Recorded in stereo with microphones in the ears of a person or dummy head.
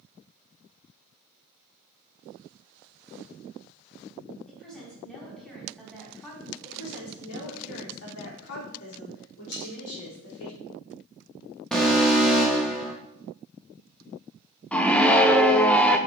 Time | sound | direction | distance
4.5 | a woman speaking | centre (ahead or behind) | 4 m
6.6 | a woman speaking | 85° left | 3.5 m
9.5 | cutlery clinking | 55° left (ahead or behind) | 2.5 m
11.7 | an alarm | 5° left (ahead or behind) | 1.9 m
14.7 | a scream | 5° left (ahead or behind) | 0.8 m